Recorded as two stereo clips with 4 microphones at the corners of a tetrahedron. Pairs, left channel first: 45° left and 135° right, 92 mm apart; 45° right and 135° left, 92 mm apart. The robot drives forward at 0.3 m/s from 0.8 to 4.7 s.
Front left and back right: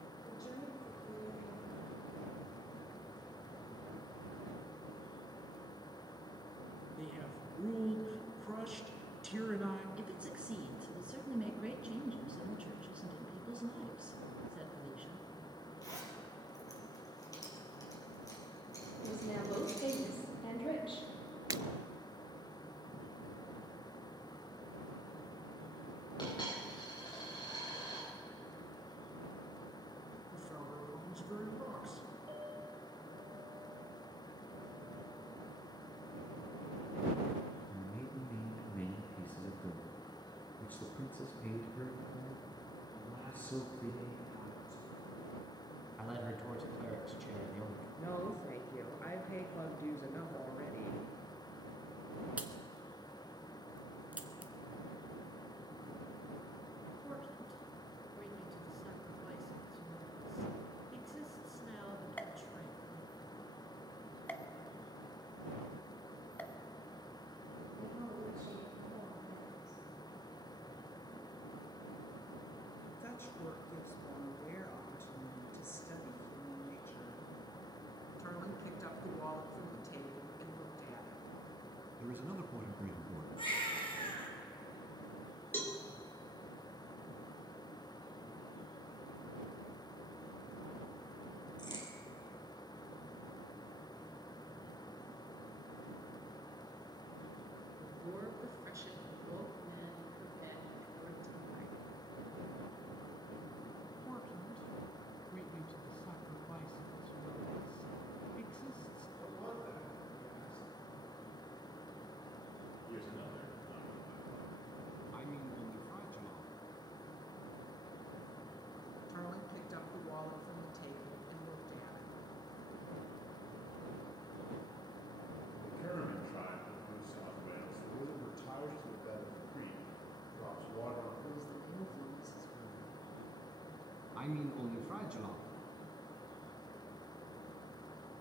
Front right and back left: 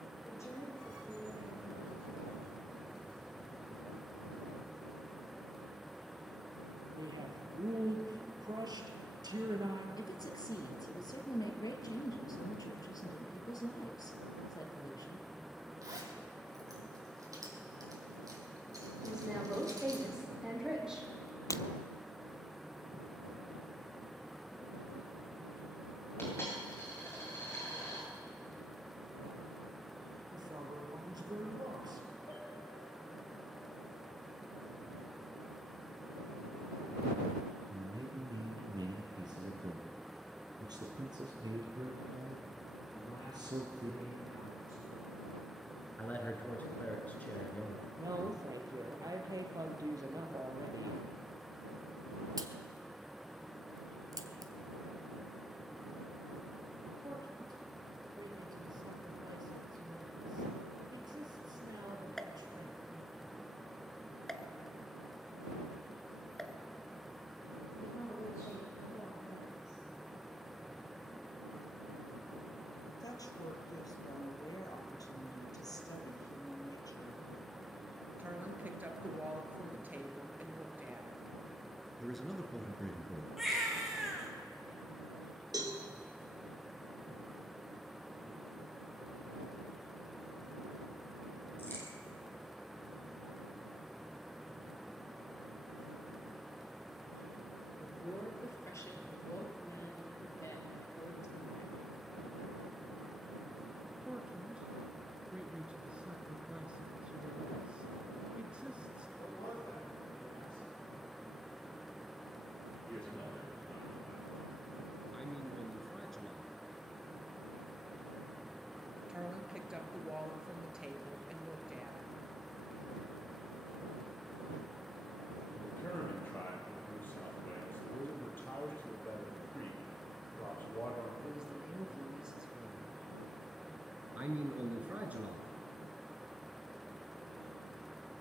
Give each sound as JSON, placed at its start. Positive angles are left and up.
{"t": 0.2, "sound": "a woman speaking", "azimuth_deg": 5, "distance_m": 6.5}
{"t": 7.0, "sound": "a man speaking", "azimuth_deg": 140, "distance_m": 2.0}
{"t": 10.0, "sound": "a woman speaking", "azimuth_deg": -60, "distance_m": 2.5}
{"t": 15.8, "sound": "a zipper", "azimuth_deg": 90, "distance_m": 3.5}
{"t": 19.0, "sound": "a woman speaking", "azimuth_deg": 55, "distance_m": 4.5}
{"t": 21.5, "sound": "breaking glass", "azimuth_deg": -90, "distance_m": 0.5}
{"t": 26.2, "sound": "a dropped coin", "azimuth_deg": 15, "distance_m": 6.5}
{"t": 30.3, "sound": "a man speaking", "azimuth_deg": 145, "distance_m": 2.5}
{"t": 32.3, "sound": "a clink", "azimuth_deg": -70, "distance_m": 5.0}
{"t": 37.7, "sound": "a man speaking", "azimuth_deg": 110, "distance_m": 2.0}
{"t": 42.9, "sound": "a man speaking", "azimuth_deg": -80, "distance_m": 5.0}
{"t": 46.0, "sound": "a man speaking", "azimuth_deg": -50, "distance_m": 1.7}
{"t": 48.0, "sound": "a woman speaking", "azimuth_deg": 100, "distance_m": 2.0}
{"t": 52.4, "sound": "a crack", "azimuth_deg": 155, "distance_m": 1.2}
{"t": 57.0, "sound": "a man speaking", "azimuth_deg": 135, "distance_m": 3.0}
{"t": 62.2, "sound": "a pop", "azimuth_deg": 30, "distance_m": 1.0}
{"t": 67.8, "sound": "a woman speaking", "azimuth_deg": -95, "distance_m": 5.5}
{"t": 73.0, "sound": "a woman speaking", "azimuth_deg": -10, "distance_m": 2.0}
{"t": 78.2, "sound": "a woman speaking", "azimuth_deg": 75, "distance_m": 1.9}
{"t": 82.0, "sound": "a man speaking", "azimuth_deg": -130, "distance_m": 1.4}
{"t": 83.4, "sound": "a baby crying", "azimuth_deg": 50, "distance_m": 2.5}
{"t": 85.5, "sound": "a cowbell", "azimuth_deg": 105, "distance_m": 2.5}
{"t": 91.6, "sound": "a crack", "azimuth_deg": 20, "distance_m": 3.0}
{"t": 97.8, "sound": "a woman speaking", "azimuth_deg": -90, "distance_m": 2.5}
{"t": 104.0, "sound": "a man speaking", "azimuth_deg": 90, "distance_m": 1.2}
{"t": 109.2, "sound": "a man speaking", "azimuth_deg": -30, "distance_m": 7.5}
{"t": 112.8, "sound": "a man speaking", "azimuth_deg": 30, "distance_m": 6.0}
{"t": 115.1, "sound": "a man speaking", "azimuth_deg": 35, "distance_m": 1.0}
{"t": 119.1, "sound": "a woman speaking", "azimuth_deg": 55, "distance_m": 1.6}
{"t": 125.5, "sound": "a man speaking", "azimuth_deg": 20, "distance_m": 3.5}
{"t": 131.2, "sound": "a man speaking", "azimuth_deg": 55, "distance_m": 1.7}
{"t": 134.2, "sound": "a man speaking", "azimuth_deg": 170, "distance_m": 1.1}